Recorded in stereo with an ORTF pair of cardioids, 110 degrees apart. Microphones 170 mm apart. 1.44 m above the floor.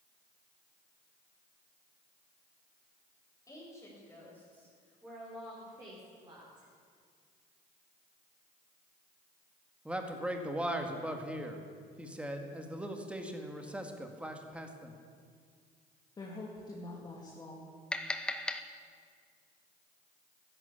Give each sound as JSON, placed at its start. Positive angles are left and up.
{"t": 3.5, "sound": "a woman speaking", "azimuth_deg": 20, "distance_m": 6.5}
{"t": 9.8, "sound": "a man speaking", "azimuth_deg": -5, "distance_m": 2.0}
{"t": 16.2, "sound": "a woman speaking", "azimuth_deg": 25, "distance_m": 2.5}
{"t": 17.9, "sound": "tapping", "azimuth_deg": 5, "distance_m": 1.0}